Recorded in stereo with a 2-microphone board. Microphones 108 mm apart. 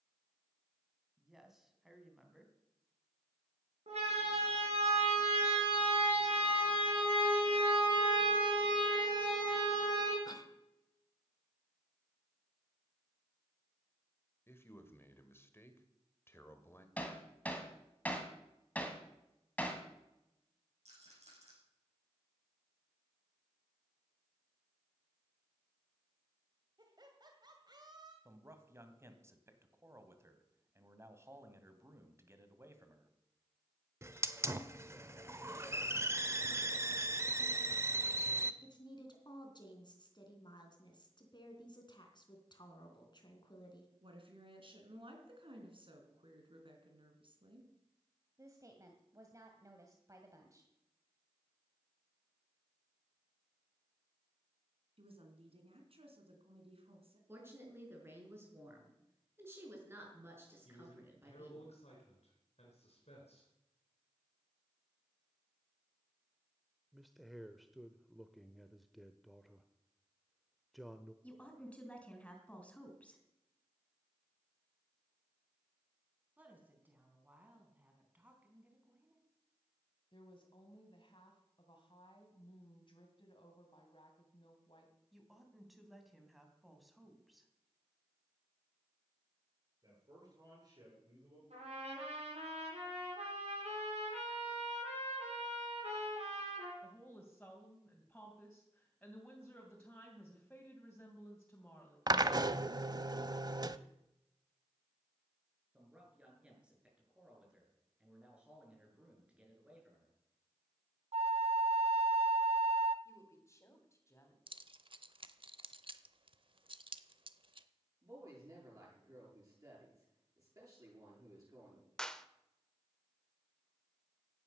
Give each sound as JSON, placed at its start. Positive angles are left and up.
{"t": 1.2, "sound": "a man speaking", "side_deg": -5, "distance_m": 3.0}
{"t": 3.9, "sound": "a siren", "side_deg": -80, "distance_m": 5.5}
{"t": 10.2, "sound": "a cough", "side_deg": 35, "distance_m": 1.7}
{"t": 14.5, "sound": "a man speaking", "side_deg": 20, "distance_m": 1.9}
{"t": 17.0, "sound": "hammering", "side_deg": 15, "distance_m": 2.5}
{"t": 20.9, "sound": "a rattle", "side_deg": -85, "distance_m": 9.0}
{"t": 26.8, "sound": "laughter", "side_deg": -40, "distance_m": 2.0}
{"t": 28.2, "sound": "a man speaking", "side_deg": -25, "distance_m": 2.0}
{"t": 34.0, "sound": "a hiss", "side_deg": -25, "distance_m": 1.0}
{"t": 38.6, "sound": "a woman speaking", "side_deg": 45, "distance_m": 3.5}
{"t": 44.0, "sound": "a woman speaking", "side_deg": -50, "distance_m": 4.0}
{"t": 48.4, "sound": "a woman speaking", "side_deg": -30, "distance_m": 1.8}
{"t": 55.0, "sound": "a woman speaking", "side_deg": -60, "distance_m": 3.5}
{"t": 57.3, "sound": "a woman speaking", "side_deg": -20, "distance_m": 6.0}
{"t": 60.6, "sound": "a man speaking", "side_deg": 80, "distance_m": 4.0}
{"t": 66.9, "sound": "a man speaking", "side_deg": 0, "distance_m": 0.9}
{"t": 71.2, "sound": "a woman speaking", "side_deg": 10, "distance_m": 3.5}
{"t": 76.4, "sound": "a woman speaking", "side_deg": -15, "distance_m": 4.0}
{"t": 80.1, "sound": "a woman speaking", "side_deg": 50, "distance_m": 3.0}
{"t": 85.1, "sound": "a woman speaking", "side_deg": 0, "distance_m": 3.5}
{"t": 89.8, "sound": "a man speaking", "side_deg": -40, "distance_m": 7.5}
{"t": 91.5, "sound": "a trumpet", "side_deg": -85, "distance_m": 9.5}
{"t": 96.8, "sound": "a woman speaking", "side_deg": 10, "distance_m": 3.0}
{"t": 102.1, "sound": "a drill", "side_deg": -40, "distance_m": 0.7}
{"t": 105.7, "sound": "a man speaking", "side_deg": -10, "distance_m": 6.5}
{"t": 111.1, "sound": "a flute", "side_deg": -70, "distance_m": 0.8}
{"t": 113.0, "sound": "a woman speaking", "side_deg": 25, "distance_m": 3.0}
{"t": 114.5, "sound": "keys jangling", "side_deg": -55, "distance_m": 0.9}
{"t": 118.0, "sound": "a woman speaking", "side_deg": -30, "distance_m": 8.5}
{"t": 122.0, "sound": "a clap", "side_deg": 5, "distance_m": 0.9}